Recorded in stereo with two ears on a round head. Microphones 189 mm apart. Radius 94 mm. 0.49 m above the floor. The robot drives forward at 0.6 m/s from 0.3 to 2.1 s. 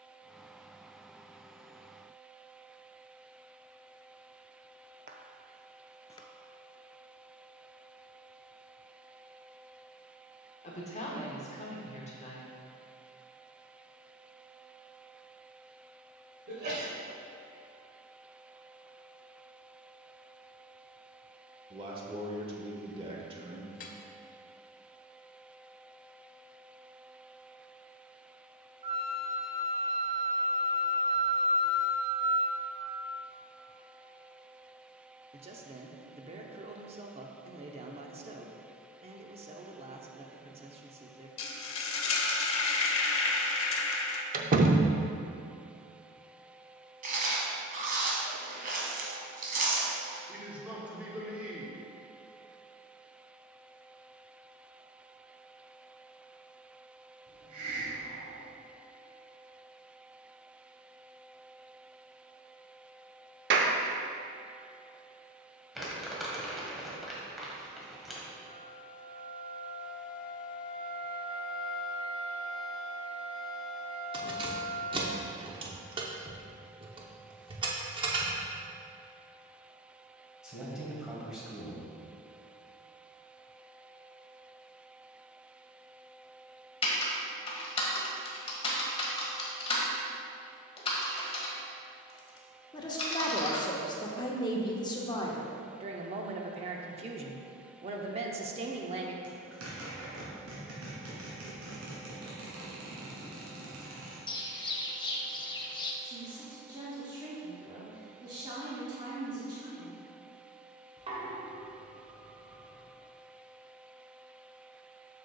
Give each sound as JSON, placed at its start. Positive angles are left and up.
{"t": 5.1, "sound": "footsteps", "side_deg": -50, "distance_m": 0.8}
{"t": 10.6, "sound": "a woman speaking", "side_deg": 30, "distance_m": 1.2}
{"t": 16.5, "sound": "a sneeze", "side_deg": -50, "distance_m": 2.0}
{"t": 21.7, "sound": "a man speaking", "side_deg": -25, "distance_m": 1.2}
{"t": 23.7, "sound": "dripping", "side_deg": 40, "distance_m": 0.7}
{"t": 28.8, "sound": "a flute", "side_deg": -35, "distance_m": 0.7}
{"t": 35.3, "sound": "a man speaking", "side_deg": -30, "distance_m": 0.7}
{"t": 41.4, "sound": "frying", "side_deg": 65, "distance_m": 0.7}
{"t": 44.3, "sound": "a door slam", "side_deg": -40, "distance_m": 0.5}
{"t": 47.0, "sound": "chewing", "side_deg": -40, "distance_m": 1.6}
{"t": 50.3, "sound": "a man speaking", "side_deg": -5, "distance_m": 1.1}
{"t": 57.3, "sound": "a hiss", "side_deg": -80, "distance_m": 1.3}
{"t": 63.5, "sound": "a clap", "side_deg": -55, "distance_m": 0.8}
{"t": 65.8, "sound": "crumpling", "side_deg": 0, "distance_m": 1.5}
{"t": 68.5, "sound": "a flute", "side_deg": 45, "distance_m": 1.8}
{"t": 74.1, "sound": "keys jangling", "side_deg": -25, "distance_m": 0.8}
{"t": 80.4, "sound": "a man speaking", "side_deg": -5, "distance_m": 2.5}
{"t": 86.8, "sound": "typing on a keyboard", "side_deg": 25, "distance_m": 1.4}
{"t": 92.7, "sound": "a woman speaking", "side_deg": 20, "distance_m": 0.9}
{"t": 95.8, "sound": "a woman speaking", "side_deg": -30, "distance_m": 0.7}
{"t": 99.2, "sound": "a zipper", "side_deg": -70, "distance_m": 2.5}
{"t": 104.3, "sound": "a bird", "side_deg": 20, "distance_m": 0.7}
{"t": 106.0, "sound": "a woman speaking", "side_deg": -20, "distance_m": 1.2}
{"t": 111.0, "sound": "knocking", "side_deg": -30, "distance_m": 1.3}